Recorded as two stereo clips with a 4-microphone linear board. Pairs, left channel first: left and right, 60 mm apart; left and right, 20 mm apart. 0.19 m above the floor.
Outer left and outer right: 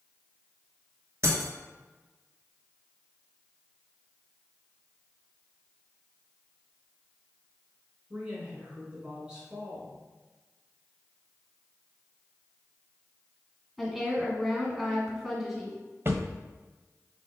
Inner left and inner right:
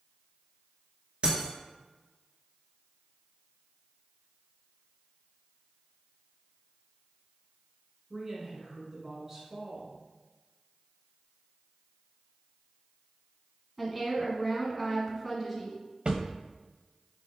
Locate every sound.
1.2 s breaking glass: 55° right (ahead or behind), 1.1 m
8.1 s a woman speaking: 15° right (ahead or behind), 2 m
13.8 s a woman speaking: centre (ahead or behind), 1.7 m
16.1 s a thud: 40° right (ahead or behind), 0.8 m